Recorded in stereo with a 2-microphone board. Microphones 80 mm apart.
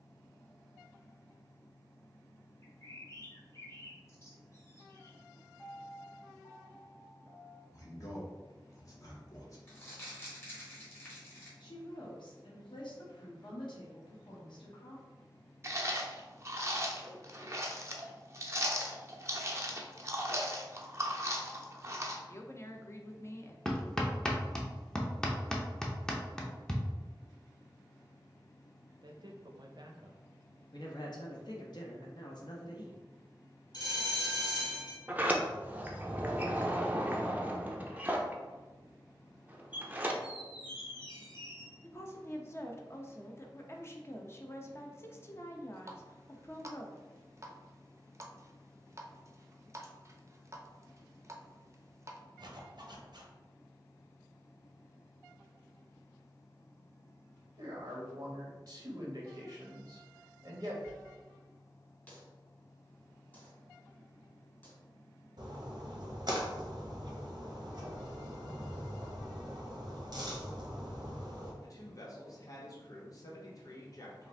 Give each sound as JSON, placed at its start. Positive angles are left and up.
{"t": 2.6, "sound": "a bird", "side_deg": 35, "distance_m": 0.9}
{"t": 5.6, "sound": "a piano", "side_deg": 40, "distance_m": 1.1}
{"t": 7.7, "sound": "a man speaking", "side_deg": 45, "distance_m": 1.4}
{"t": 9.7, "sound": "crumpling", "side_deg": 25, "distance_m": 1.7}
{"t": 11.6, "sound": "a woman speaking", "side_deg": 70, "distance_m": 1.5}
{"t": 15.6, "sound": "chewing", "side_deg": -35, "distance_m": 0.7}
{"t": 22.3, "sound": "a woman speaking", "side_deg": 35, "distance_m": 0.5}
{"t": 23.6, "sound": "hammering", "side_deg": 10, "distance_m": 0.6}
{"t": 29.0, "sound": "a man speaking", "side_deg": -55, "distance_m": 0.6}
{"t": 30.7, "sound": "a man speaking", "side_deg": 60, "distance_m": 1.0}
{"t": 33.7, "sound": "a bell", "side_deg": 55, "distance_m": 1.2}
{"t": 35.1, "sound": "a sliding door", "side_deg": -20, "distance_m": 0.6}
{"t": 40.2, "sound": "a squeak", "side_deg": 75, "distance_m": 1.9}
{"t": 41.8, "sound": "a woman speaking", "side_deg": 30, "distance_m": 0.7}
{"t": 45.9, "sound": "a running tap", "side_deg": -35, "distance_m": 0.5}
{"t": 52.4, "sound": "a zipper", "side_deg": -60, "distance_m": 0.8}
{"t": 57.6, "sound": "a man speaking", "side_deg": -45, "distance_m": 1.5}
{"t": 60.9, "sound": "a dropped coin", "side_deg": 15, "distance_m": 1.8}
{"t": 65.4, "sound": "a splash", "side_deg": -55, "distance_m": 1.2}
{"t": 71.6, "sound": "a man speaking", "side_deg": 45, "distance_m": 1.2}